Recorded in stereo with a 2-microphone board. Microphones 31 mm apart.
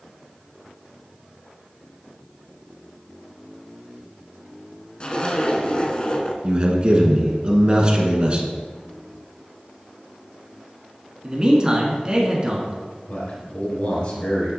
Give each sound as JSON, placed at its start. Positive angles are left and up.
{"t": 5.0, "sound": "a zipper", "side_deg": 30, "distance_m": 0.8}
{"t": 6.4, "sound": "a man speaking", "side_deg": -35, "distance_m": 1.3}
{"t": 11.2, "sound": "a man speaking", "side_deg": -30, "distance_m": 1.5}
{"t": 13.1, "sound": "a man speaking", "side_deg": 35, "distance_m": 2.0}